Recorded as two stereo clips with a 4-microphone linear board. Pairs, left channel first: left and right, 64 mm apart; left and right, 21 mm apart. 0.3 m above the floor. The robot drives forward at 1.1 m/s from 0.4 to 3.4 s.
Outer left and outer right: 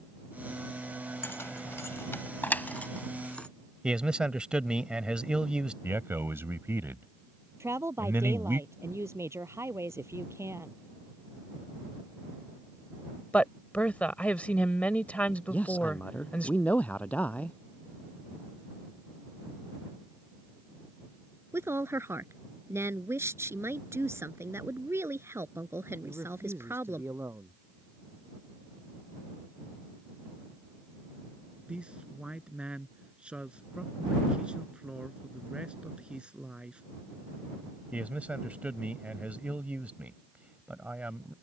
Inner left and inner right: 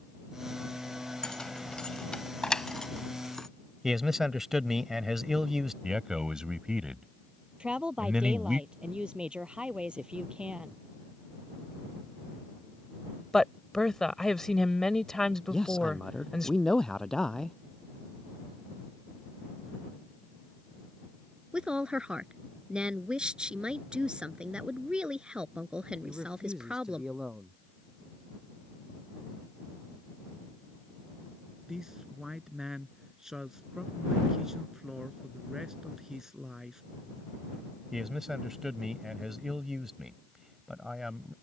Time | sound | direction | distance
1.2 | keys jangling | 35° left (ahead or behind) | ?
3.8 | a man speaking | 15° right (ahead or behind) | ?
5.8 | a man speaking | 40° right (ahead or behind) | ?
7.6 | a woman speaking | 50° right (ahead or behind) | ?
13.3 | a woman speaking | 25° left (ahead or behind) | ?
15.5 | a man speaking | 25° left (ahead or behind) | ?
21.5 | a woman speaking | 45° right (ahead or behind) | ?
26.0 | a man speaking | 40° right (ahead or behind) | ?
31.7 | a man speaking | 20° right (ahead or behind) | ?
37.9 | a man speaking | 25° right (ahead or behind) | ?